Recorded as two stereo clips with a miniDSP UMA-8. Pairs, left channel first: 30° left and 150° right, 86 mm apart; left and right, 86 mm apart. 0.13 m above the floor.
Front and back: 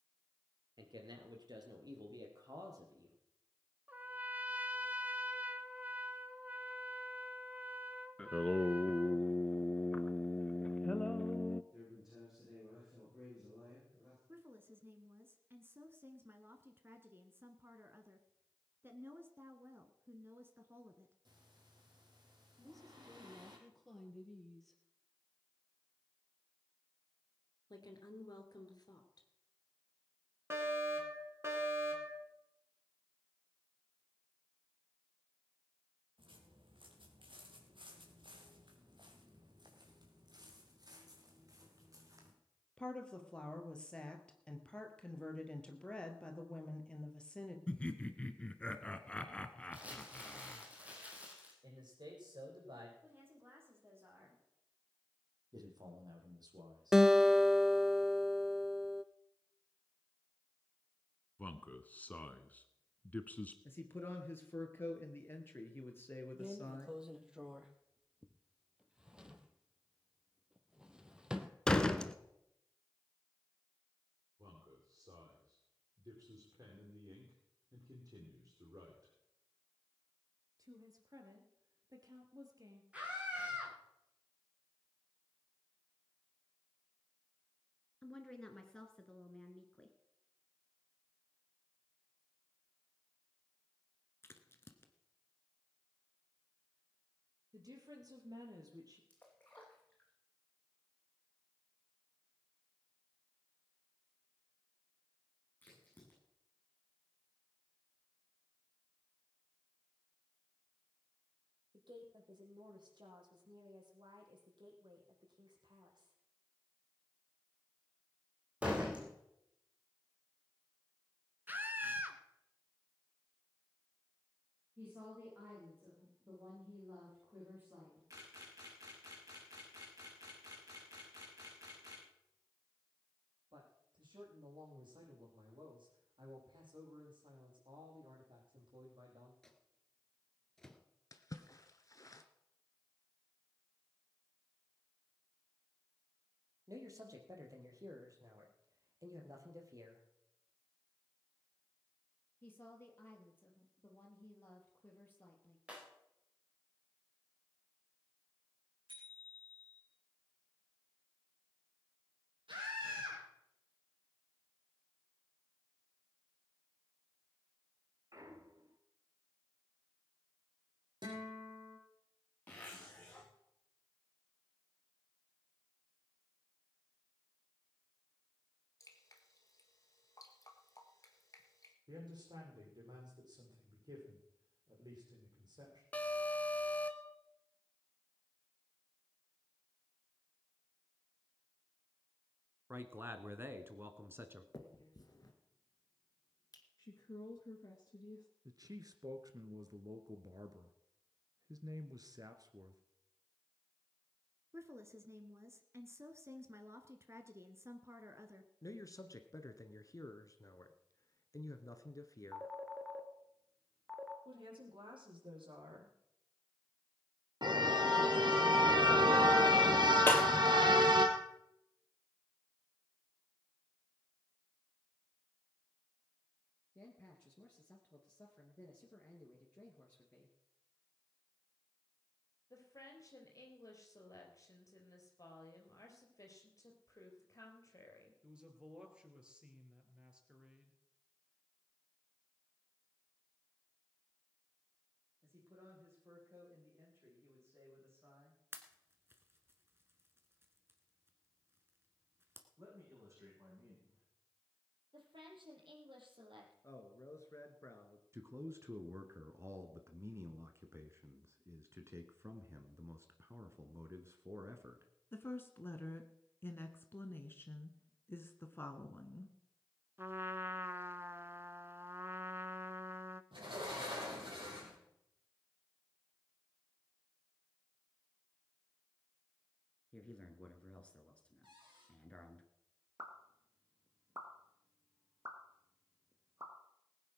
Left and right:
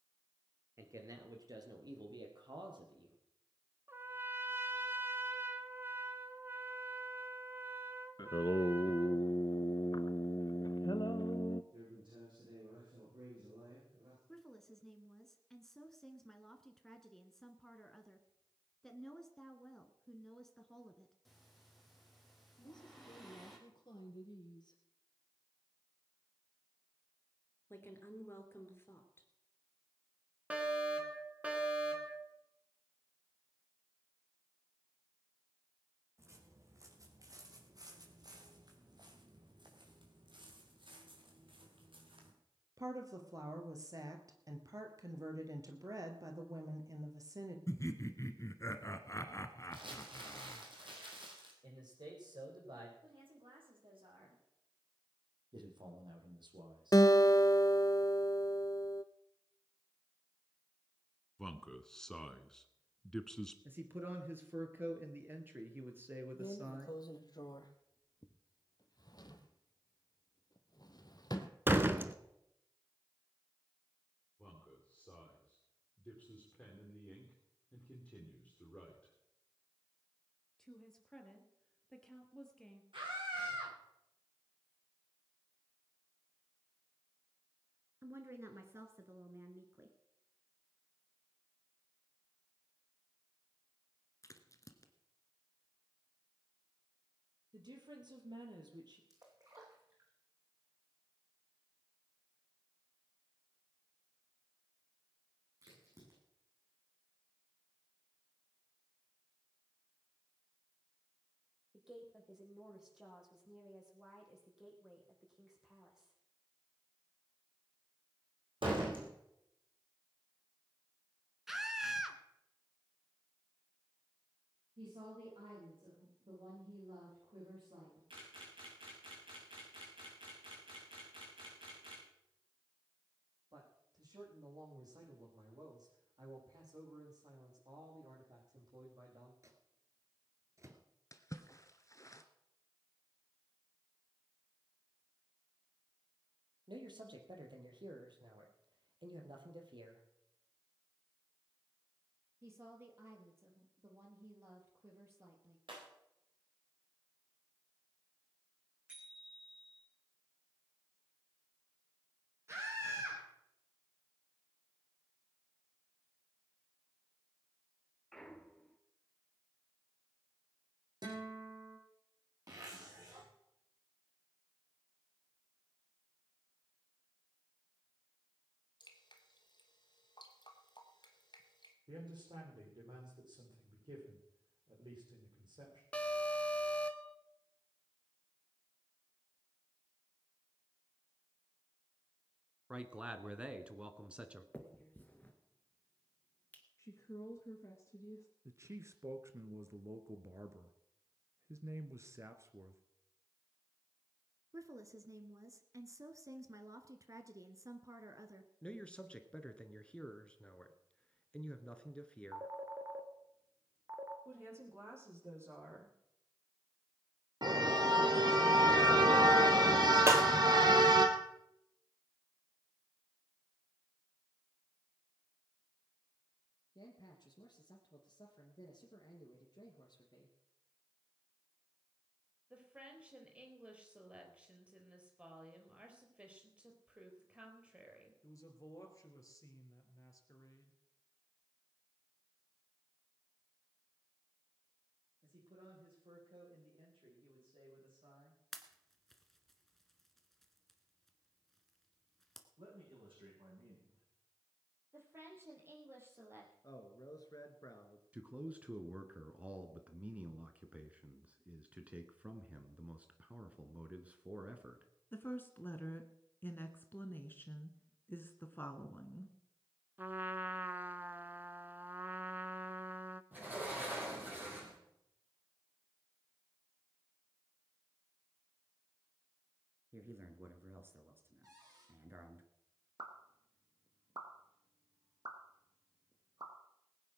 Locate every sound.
0.8 s a man speaking: 135° right, 2.5 m; by 3.1 s 105° right, 4.5 m
3.9 s a trumpet: 105° right, 1.1 m
8.2 s singing: 105° left, 0.6 m
11.7 s a man speaking: 65° right, 8.5 m
14.3 s a woman speaking: 175° left, 1.3 m
21.2 s breathing: straight behind, 4 m
22.6 s a woman speaking: 115° left, 3 m
27.7 s a woman speaking: 35° left, 2.5 m
30.5 s a fire alarm: 145° right, 2.5 m
36.2 s footsteps: 145° right, 4.5 m; by 42.3 s 100° right, 4.5 m
42.8 s a woman speaking: 50° right, 2.5 m
47.7 s laughter: 95° left, 1.3 m
49.7 s crumpling: 80° right, 4 m
51.6 s a man speaking: 120° right, 7 m
53.0 s a woman speaking: 85° right, 7.5 m
55.5 s a man speaking: 115° right, 4 m
56.9 s a guitar: 125° left, 0.6 m
61.4 s a man speaking: 20° left, 1.0 m
63.6 s a man speaking: 30° right, 2 m
66.4 s a drawer: 130° left, 1.2 m
71.7 s a door slam: 45° right, 1.1 m
74.4 s a man speaking: 165° left, 4.5 m
80.6 s a woman speaking: 175° left, 3 m
82.9 s a scream: 75° right, 7 m
88.0 s a woman speaking: 50° right, 1.5 m
94.2 s a crack: 70° left, 1.3 m
97.5 s a woman speaking: 110° right, 4 m
99.1 s a splash: 45° right, 4.5 m
105.6 s a crack: 40° right, 9 m
111.7 s a woman speaking: 175° right, 5 m
118.6 s a door slam: 75° right, 5 m
121.5 s a scream: 170° right, 1.8 m
124.8 s a woman speaking: 85° right, 9 m
128.1 s a camera shutter: 100° right, 6 m
133.5 s a man speaking: 130° right, 6.5 m
139.4 s a microwave: 50° right, 1.7 m
141.1 s a splash: 55° left, 1.3 m
146.7 s a man speaking: 105° right, 3 m
152.4 s a woman speaking: 35° right, 3.5 m
155.7 s breaking glass: 75° right, 7.5 m
158.9 s a bicycle bell: 165° right, 6 m
162.5 s a scream: 145° right, 6 m
168.1 s a clunk: 175° left, 1.2 m
171.0 s a guitar: 120° right, 6 m
172.5 s a zipper: 40° right, 4.5 m
178.8 s dripping: 75° left, 1.9 m
181.9 s a man speaking: 115° right, 7.5 m
185.9 s an alarm: 50° left, 1.0 m
192.7 s a man speaking: 145° right, 1.3 m
194.5 s a finger snap: 25° left, 1.8 m
196.8 s a woman speaking: 50° left, 2.0 m
198.4 s a man speaking: 130° right, 1.6 m
204.5 s a woman speaking: 110° right, 1.6 m
208.6 s a man speaking: 20° left, 1.4 m
212.3 s a phone ringing: 60° right, 1.5 m
214.2 s a woman speaking: 150° right, 5 m
217.4 s a car horn: 120° right, 2 m
220.1 s breaking glass: 35° right, 2 m
226.8 s a man speaking: 95° left, 2.5 m
232.5 s a woman speaking: 15° right, 3.5 m
238.2 s a man speaking: 135° left, 3 m
245.2 s a man speaking: 90° right, 9 m
248.5 s a pop: 175° left, 1.6 m
252.6 s a man speaking: 95° right, 8.5 m
254.9 s a woman speaking: 150° right, 4 m
256.6 s a man speaking: 70° left, 2 m
258.1 s a man speaking: 145° right, 1.4 m
265.1 s a woman speaking: 55° left, 1.3 m
270.0 s a trumpet: 130° right, 0.7 m
273.3 s a sliding door: 160° right, 5.5 m
279.9 s a man speaking: 40° right, 1.9 m
281.4 s a cupboard door: 130° right, 5.5 m
283.0 s a pop: 105° right, 2 m